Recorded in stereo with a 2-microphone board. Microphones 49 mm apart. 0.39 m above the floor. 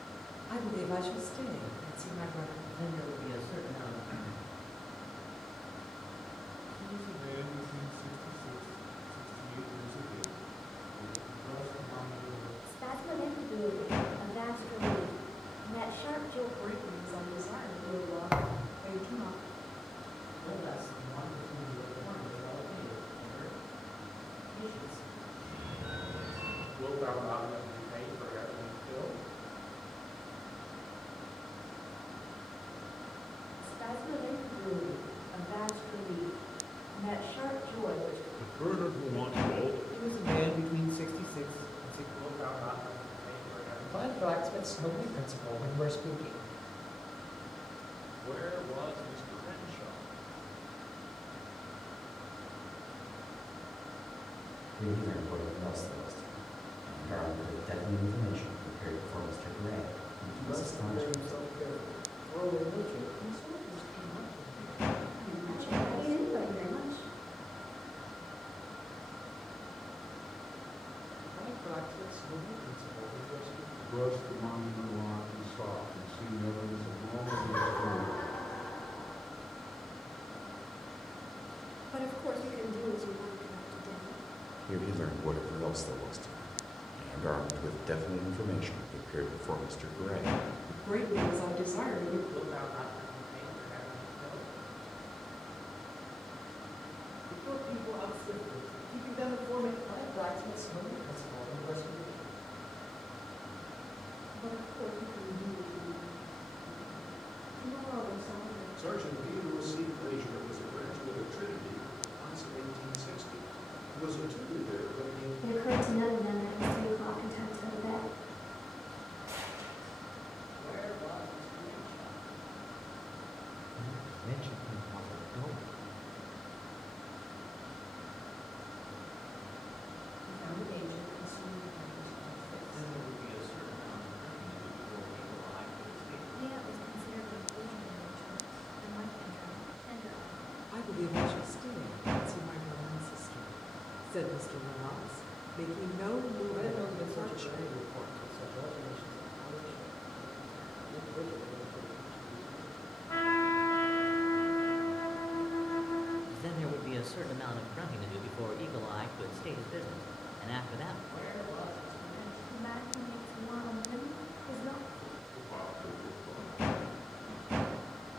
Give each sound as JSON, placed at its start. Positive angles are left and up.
{"t": 0.5, "sound": "a woman speaking", "side_deg": 15, "distance_m": 2.0}
{"t": 2.6, "sound": "a man speaking", "side_deg": 20, "distance_m": 4.5}
{"t": 4.1, "sound": "throat clearing", "side_deg": 10, "distance_m": 1.6}
{"t": 6.8, "sound": "a man speaking", "side_deg": -40, "distance_m": 1.5}
{"t": 11.3, "sound": "a man speaking", "side_deg": 50, "distance_m": 4.0}
{"t": 12.6, "sound": "a woman speaking", "side_deg": 50, "distance_m": 1.7}
{"t": 16.6, "sound": "a woman speaking", "side_deg": -65, "distance_m": 3.0}
{"t": 18.3, "sound": "a thud", "side_deg": -20, "distance_m": 0.6}
{"t": 20.4, "sound": "a man speaking", "side_deg": 45, "distance_m": 3.5}
{"t": 25.3, "sound": "a phone ringing", "side_deg": -50, "distance_m": 3.5}
{"t": 26.8, "sound": "a man speaking", "side_deg": -25, "distance_m": 1.9}
{"t": 33.6, "sound": "a woman speaking", "side_deg": 45, "distance_m": 3.0}
{"t": 38.4, "sound": "a man speaking", "side_deg": 20, "distance_m": 1.0}
{"t": 39.9, "sound": "a man speaking", "side_deg": 30, "distance_m": 1.1}
{"t": 42.1, "sound": "a man speaking", "side_deg": -50, "distance_m": 2.0}
{"t": 43.8, "sound": "a man speaking", "side_deg": 5, "distance_m": 1.8}
{"t": 48.2, "sound": "a man speaking", "side_deg": 0, "distance_m": 1.2}
{"t": 54.8, "sound": "a man speaking", "side_deg": 0, "distance_m": 3.5}
{"t": 60.3, "sound": "a man speaking", "side_deg": 35, "distance_m": 1.5}
{"t": 63.1, "sound": "a woman speaking", "side_deg": 0, "distance_m": 1.8}
{"t": 65.2, "sound": "a woman speaking", "side_deg": -65, "distance_m": 3.5}
{"t": 71.2, "sound": "a man speaking", "side_deg": -25, "distance_m": 0.8}
{"t": 73.8, "sound": "a man speaking", "side_deg": 20, "distance_m": 1.1}
{"t": 77.3, "sound": "laughter", "side_deg": 45, "distance_m": 2.0}
{"t": 81.9, "sound": "a woman speaking", "side_deg": 5, "distance_m": 1.2}
{"t": 84.7, "sound": "a man speaking", "side_deg": 5, "distance_m": 0.9}
{"t": 90.8, "sound": "a woman speaking", "side_deg": 25, "distance_m": 3.0}
{"t": 92.3, "sound": "a man speaking", "side_deg": -10, "distance_m": 1.8}
{"t": 97.3, "sound": "a man speaking", "side_deg": -40, "distance_m": 1.4}
{"t": 99.8, "sound": "a man speaking", "side_deg": 55, "distance_m": 3.5}
{"t": 104.3, "sound": "a woman speaking", "side_deg": -45, "distance_m": 1.2}
{"t": 108.8, "sound": "a man speaking", "side_deg": -10, "distance_m": 2.5}
{"t": 115.4, "sound": "a woman speaking", "side_deg": 60, "distance_m": 2.0}
{"t": 119.3, "sound": "a gunshot", "side_deg": -75, "distance_m": 1.9}
{"t": 120.6, "sound": "a man speaking", "side_deg": 40, "distance_m": 2.5}
{"t": 123.8, "sound": "a man speaking", "side_deg": -20, "distance_m": 0.8}
{"t": 130.3, "sound": "a woman speaking", "side_deg": 55, "distance_m": 2.0}
{"t": 132.6, "sound": "a man speaking", "side_deg": -5, "distance_m": 2.5}
{"t": 136.3, "sound": "a woman speaking", "side_deg": -5, "distance_m": 1.2}
{"t": 140.7, "sound": "a woman speaking", "side_deg": 5, "distance_m": 0.8}
{"t": 146.5, "sound": "a man speaking", "side_deg": -20, "distance_m": 1.3}
{"t": 153.1, "sound": "a trumpet", "side_deg": 65, "distance_m": 1.0}
{"t": 156.3, "sound": "a man speaking", "side_deg": 5, "distance_m": 0.8}
{"t": 161.1, "sound": "a man speaking", "side_deg": 70, "distance_m": 3.5}
{"t": 162.5, "sound": "a woman speaking", "side_deg": 55, "distance_m": 2.0}
{"t": 165.2, "sound": "a man speaking", "side_deg": 75, "distance_m": 3.5}